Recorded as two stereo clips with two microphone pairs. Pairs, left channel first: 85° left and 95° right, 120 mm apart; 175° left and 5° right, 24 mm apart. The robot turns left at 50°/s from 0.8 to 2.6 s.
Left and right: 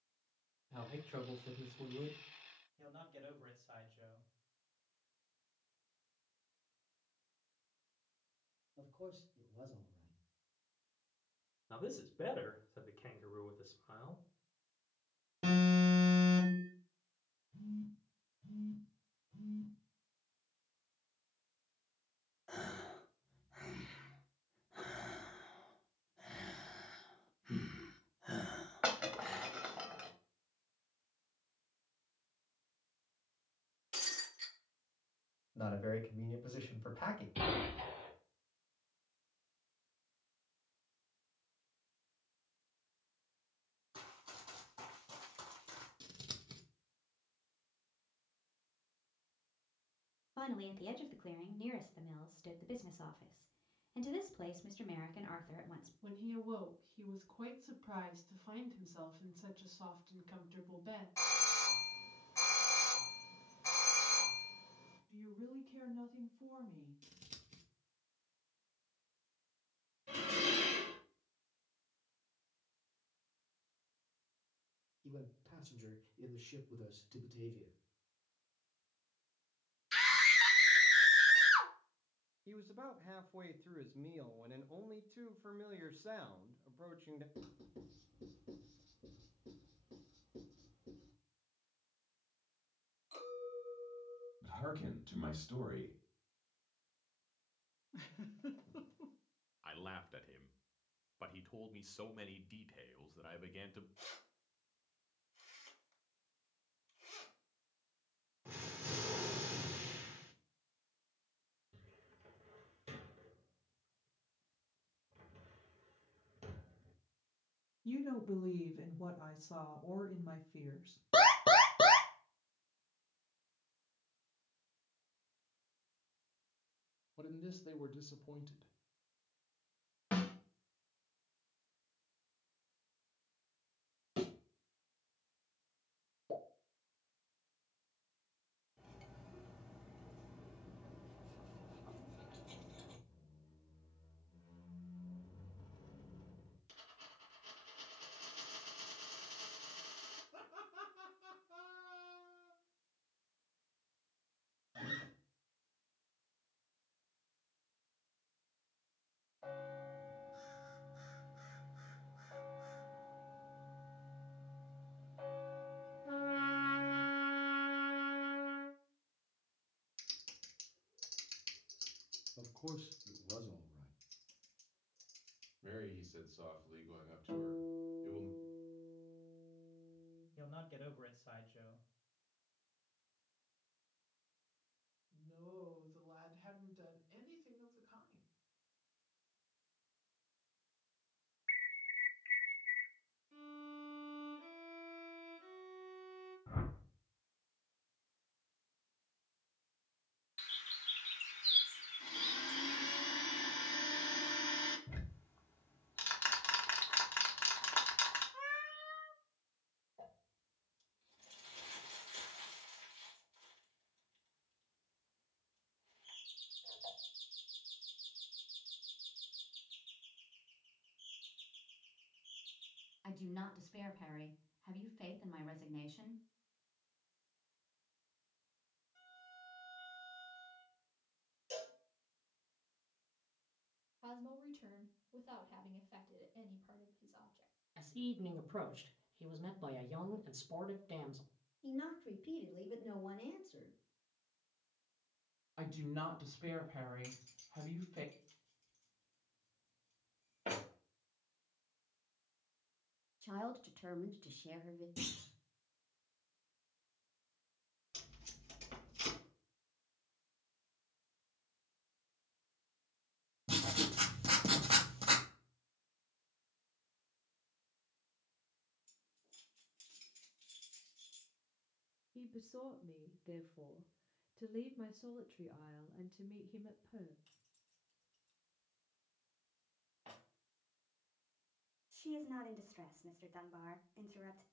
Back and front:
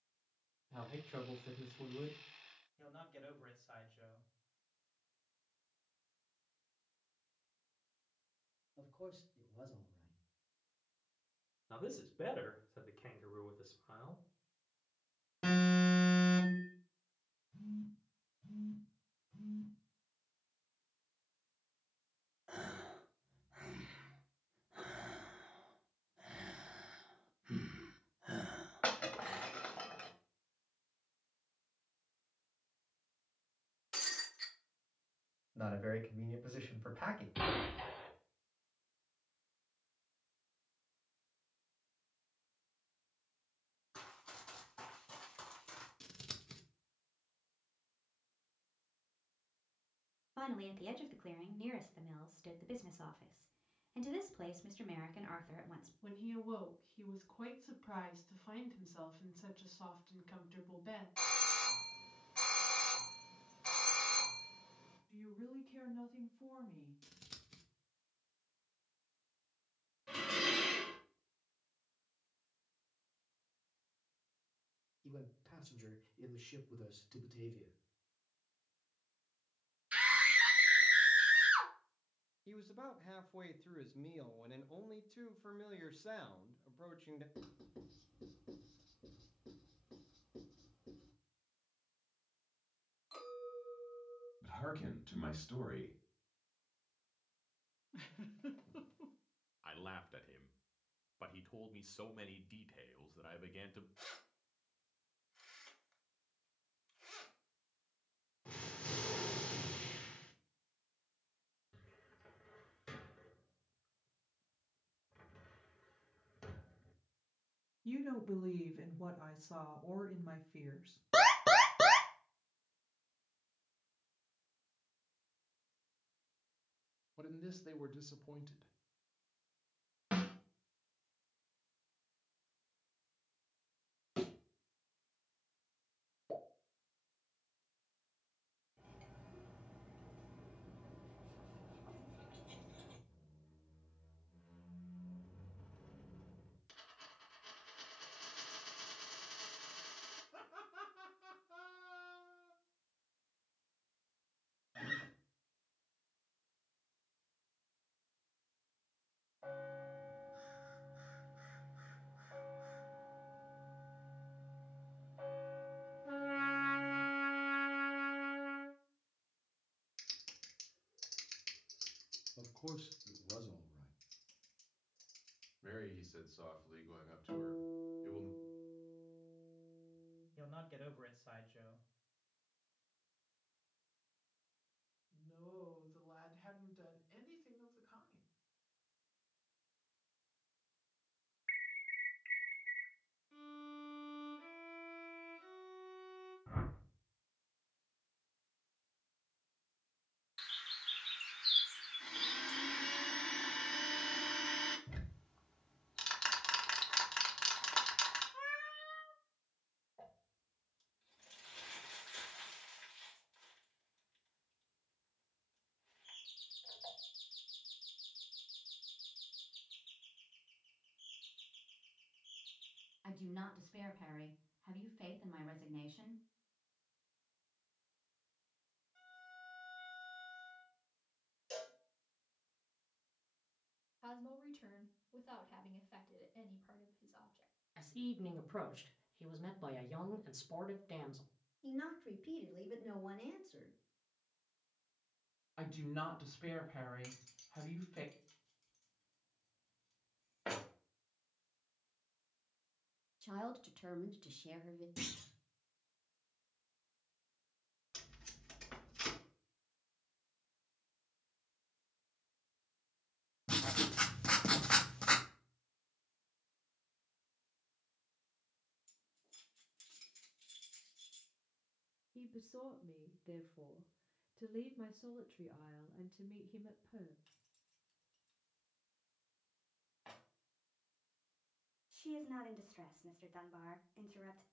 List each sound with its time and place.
0.7 s a man speaking: 5° right, 2.5 m; by 2.2 s 75° right, 2.5 m
2.8 s a man speaking: 125° right, 2 m
8.8 s a man speaking: 95° right, 2 m
11.7 s a man speaking: 150° left, 0.8 m
15.4 s an alarm: 120° right, 1.9 m
17.5 s a phone buzzing: 90° right, 2.5 m
22.5 s a gasp: straight ahead, 0.5 m
28.8 s breaking glass: 175° right, 0.9 m
33.9 s breaking glass: 105° right, 2.5 m
35.5 s a man speaking: 35° left, 1.2 m
37.4 s a gunshot: 95° right, 2 m
43.9 s running footsteps: 130° right, 2.5 m
46.0 s scissors: 120° right, 0.5 m
50.4 s a woman speaking: 40° left, 1.1 m
56.0 s a woman speaking: 135° right, 1.8 m
61.2 s a doorbell: 140° left, 1.0 m
65.1 s a woman speaking: 85° right, 3 m
67.0 s scissors: 100° right, 0.7 m
70.1 s dishes clattering: 90° right, 2.5 m
75.0 s a man speaking: 105° right, 2 m
79.9 s a scream: 5° right, 0.5 m
82.5 s a man speaking: 140° right, 0.6 m
87.3 s writing: 110° right, 3 m
93.1 s a clink: 85° right, 3 m
94.4 s a man speaking: 135° right, 1.7 m
97.9 s a giggle: 135° left, 0.6 m
99.6 s a man speaking: 170° left, 0.5 m
104.0 s keys jangling: 100° left, 1.2 m
108.5 s an explosion: 170° right, 0.8 m
111.7 s a cupboard door: 110° right, 0.6 m
117.8 s a woman speaking: 65° left, 0.7 m
121.1 s an alarm: 95° left, 0.6 m
127.2 s a man speaking: 110° left, 0.7 m
130.1 s a snare drum: 5° left, 0.9 m
134.2 s a thud: 125° right, 2.5 m
136.3 s a pop: 125° right, 3 m
138.8 s cutlery clinking: 10° right, 1.0 m
143.1 s a squeak: 130° left, 0.8 m
146.7 s a dropped coin: 100° right, 3 m
150.3 s laughter: 100° right, 2.5 m
154.8 s a guitar: 140° right, 1.7 m
159.4 s a bell: 5° right, 1.2 m
166.1 s a trumpet: 100° left, 1.0 m
170.0 s typing on a keyboard: 110° right, 0.8 m
172.4 s a man speaking: 155° right, 0.8 m
174.0 s typing on a keyboard: 125° right, 3 m
175.6 s a man speaking: 75° right, 1.6 m
177.3 s a guitar: 105° right, 1.7 m
180.4 s a man speaking: 70° left, 1.0 m
185.1 s a woman speaking: 120° right, 2.5 m
191.5 s an alarm: 145° left, 0.7 m
193.3 s a violin: 100° right, 1.5 m
196.5 s a whoosh: 120° left, 1.2 m
200.4 s a bird: 85° left, 0.7 m
202.0 s a blender: 125° left, 1.2 m
204.9 s ticking: 140° left, 0.9 m
208.3 s a cat meowing: 175° right, 0.8 m
210.0 s crumpling: 110° right, 3 m
216.0 s a doorbell: 110° right, 3 m
223.0 s a woman speaking: straight ahead, 1.4 m
228.9 s a violin: 125° left, 1.0 m
231.5 s a cowbell: 115° right, 2 m
234.0 s a woman speaking: 130° right, 1.8 m
237.8 s a man speaking: 90° right, 1.2 m
241.6 s a woman speaking: 90° left, 1.2 m
245.6 s a woman speaking: 130° right, 1.7 m
247.0 s keys jangling: 90° right, 1.5 m
253.2 s a woman speaking: 30° right, 0.8 m
255.0 s a clunk: 90° right, 1.9 m
257.9 s tape being pulled: 115° right, 3 m
263.5 s writing: 135° right, 0.6 m
268.9 s keys jangling: 100° right, 2 m
272.1 s a woman speaking: 15° right, 0.5 m
277.3 s keys jangling: 80° right, 2 m
281.9 s a woman speaking: 35° right, 1.1 m